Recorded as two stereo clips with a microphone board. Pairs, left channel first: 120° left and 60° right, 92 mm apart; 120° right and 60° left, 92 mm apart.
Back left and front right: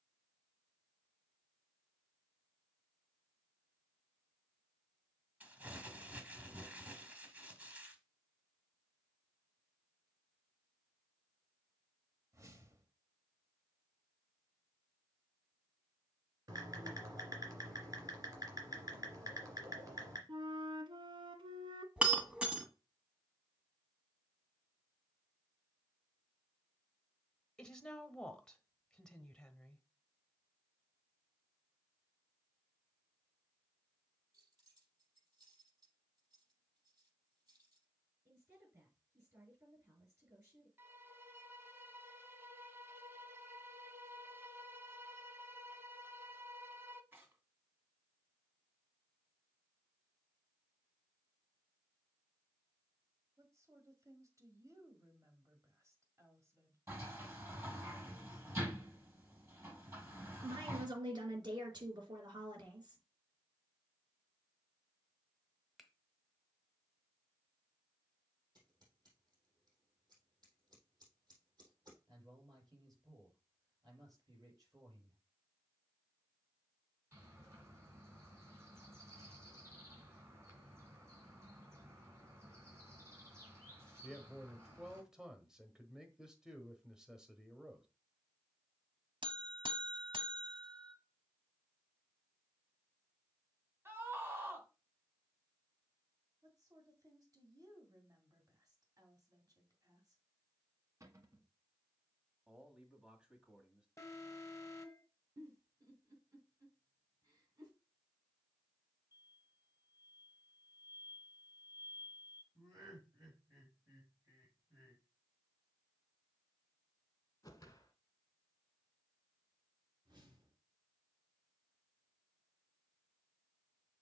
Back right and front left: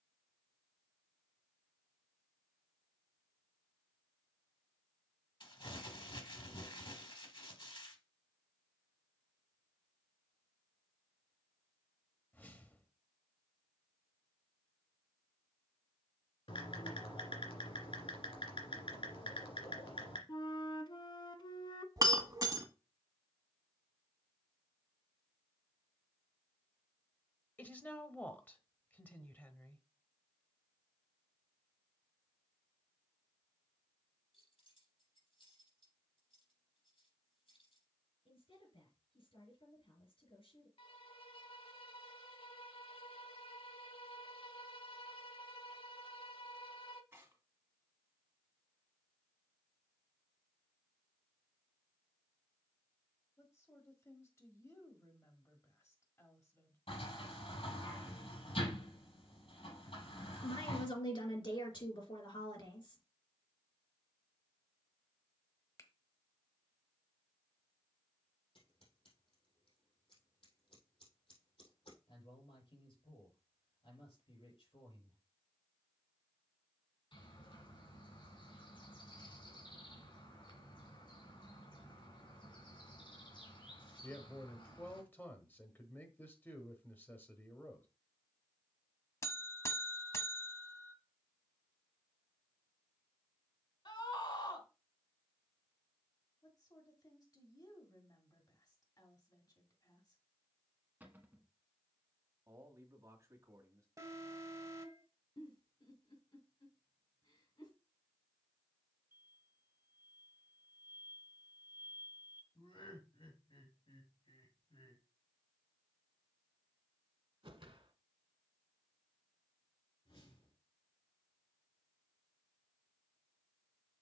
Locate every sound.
5.4 s crumpling: 130° right, 1.0 m
12.3 s a whoosh: 65° right, 0.9 m
16.5 s typing on a keyboard: 110° right, 2 m
20.3 s a flute: 85° right, 0.6 m
22.0 s breaking glass: 15° left, 1.3 m
27.6 s a woman speaking: 165° right, 1.0 m
34.3 s keys jangling: 110° right, 5 m
38.2 s a woman speaking: 120° right, 5 m
40.8 s a violin: 125° right, 0.8 m
47.1 s tearing paper: straight ahead, 1.9 m
53.4 s a woman speaking: 85° right, 1.7 m
56.9 s a sliding door: 120° right, 5 m
60.4 s a woman speaking: 95° right, 3.5 m
65.8 s a finger snap: 150° right, 0.9 m
68.5 s scissors: 105° right, 3.5 m
72.1 s a man speaking: 105° right, 5 m
77.1 s a bird: 115° right, 3 m
84.0 s a man speaking: 130° right, 1.2 m
89.2 s a buzzer: 65° right, 0.8 m
93.8 s a scream: 115° right, 2 m
96.4 s a woman speaking: 95° right, 2 m
101.0 s a cupboard door: 10° right, 1.2 m
102.5 s a man speaking: 15° left, 1.8 m
104.0 s an alarm: 85° left, 1.0 m
105.4 s a giggle: 105° right, 3 m
109.1 s an explosion: 105° left, 0.7 m
112.5 s laughter: 105° right, 5.5 m
117.4 s a whoosh: 70° left, 0.9 m
120.0 s a whoosh: 100° right, 3 m